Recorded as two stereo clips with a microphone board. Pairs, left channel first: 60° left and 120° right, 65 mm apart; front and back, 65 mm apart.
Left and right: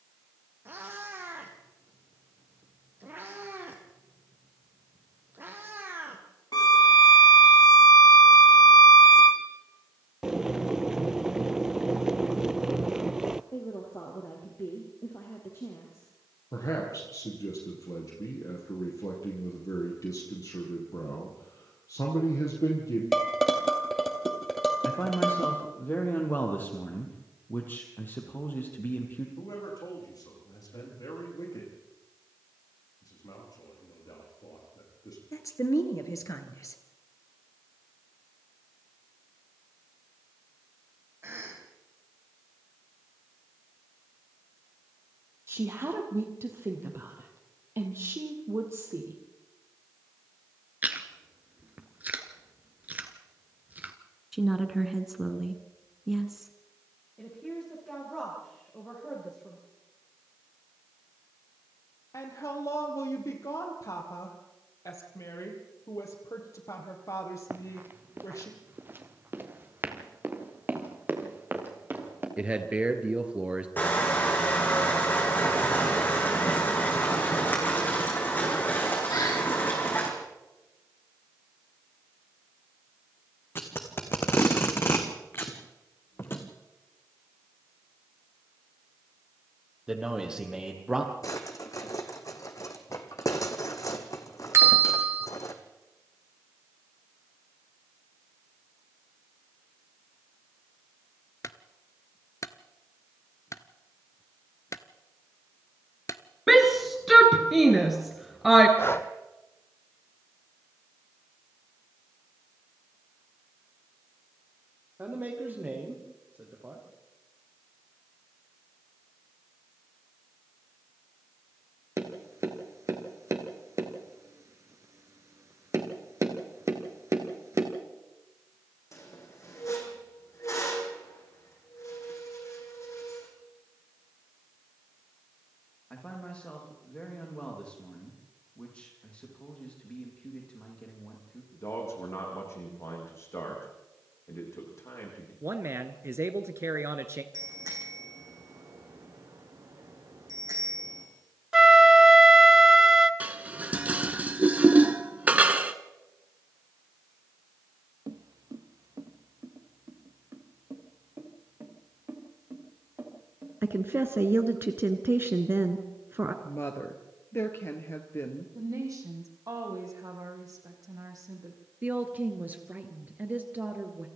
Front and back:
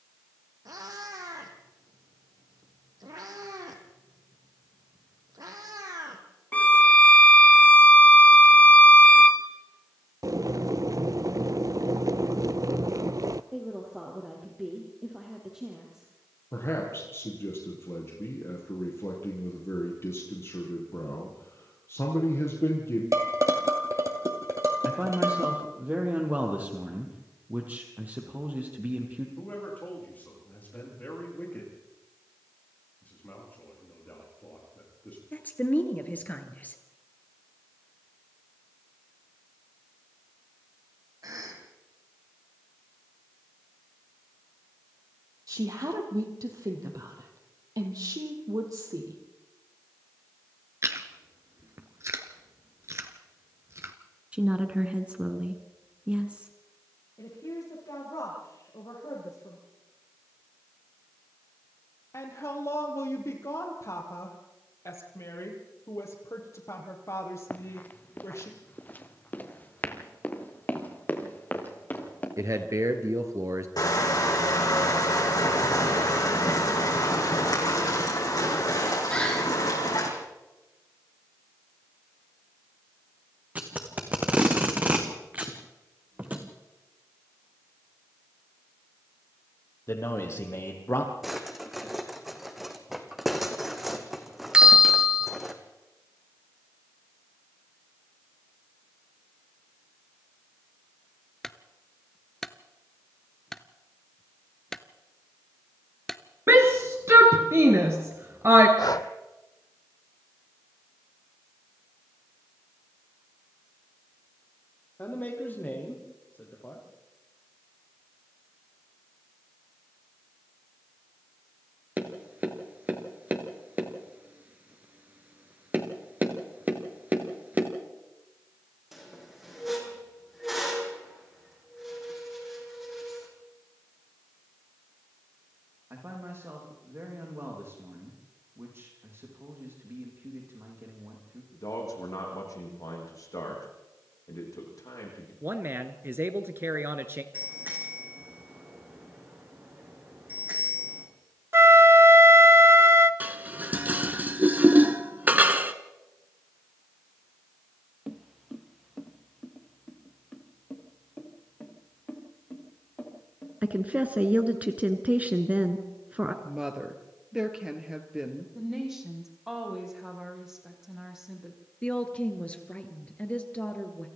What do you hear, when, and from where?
0.7 s a cat meowing: 175° right, 3 m
6.5 s a violin: 65° left, 1.5 m
10.2 s boiling: 160° left, 0.6 m
13.5 s a woman speaking: 100° left, 3.5 m
16.5 s a man speaking: 40° left, 4.5 m
23.1 s dishes clattering: 150° left, 2.5 m
24.8 s a man speaking: 120° left, 3.5 m
29.4 s a man speaking: 60° left, 9 m
35.3 s a woman speaking: 55° left, 2.5 m
41.2 s a cough: 165° right, 5.5 m
45.5 s a woman speaking: 165° right, 4 m
50.8 s chewing: 170° right, 1.6 m
54.3 s a woman speaking: 165° left, 1.5 m
57.2 s a woman speaking: 20° right, 6.5 m
62.1 s a woman speaking: 35° left, 4.5 m
67.5 s running footsteps: 65° right, 1.0 m; by 72.3 s 60° right, 4 m
72.4 s a man speaking: 175° left, 2.5 m
73.8 s crushing: straight ahead, 5.5 m
79.1 s a bird: 75° left, 4.5 m
83.5 s tape being pulled: 115° left, 2.5 m
89.9 s a man speaking: 40° right, 4.5 m
91.2 s a drawer: 95° left, 2 m
94.5 s a bell: 115° right, 2 m
101.4 s a clunk: 80° left, 0.8 m
106.5 s a shout: 155° left, 1.7 m
108.8 s breathing: 10° left, 1.0 m
115.0 s a man speaking: 60° right, 5 m
122.0 s tapping: 125° right, 2 m
128.9 s a squeak: 95° left, 6 m
135.9 s a man speaking: 135° left, 7 m
141.5 s a man speaking: 20° left, 7 m
145.4 s a man speaking: 145° right, 1.5 m
147.3 s a bicycle bell: 120° right, 6 m
151.5 s a flute: 165° left, 0.8 m
153.2 s dishes clattering: 155° right, 1.1 m
158.1 s footsteps: 100° right, 0.7 m; by 163.5 s 70° right, 4 m
163.6 s a woman speaking: 130° right, 1.3 m
166.4 s a woman speaking: 105° left, 2.5 m
168.6 s a woman speaking: 95° right, 6 m
171.8 s a woman speaking: 65° right, 2.5 m